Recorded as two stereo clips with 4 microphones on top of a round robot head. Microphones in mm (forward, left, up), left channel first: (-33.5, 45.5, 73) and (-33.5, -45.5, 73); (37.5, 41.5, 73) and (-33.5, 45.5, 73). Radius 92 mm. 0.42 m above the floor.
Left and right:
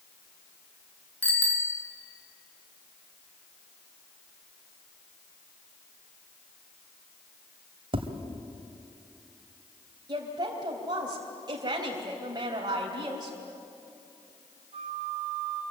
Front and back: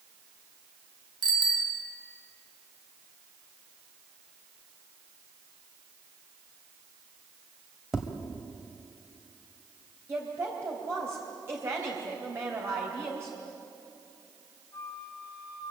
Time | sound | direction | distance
1.2 | a bicycle bell | 165° left | 4.5 m
7.9 | tapping | 100° right | 2.5 m
10.1 | a woman speaking | 125° right | 3.5 m
14.7 | a flute | 70° right | 2.5 m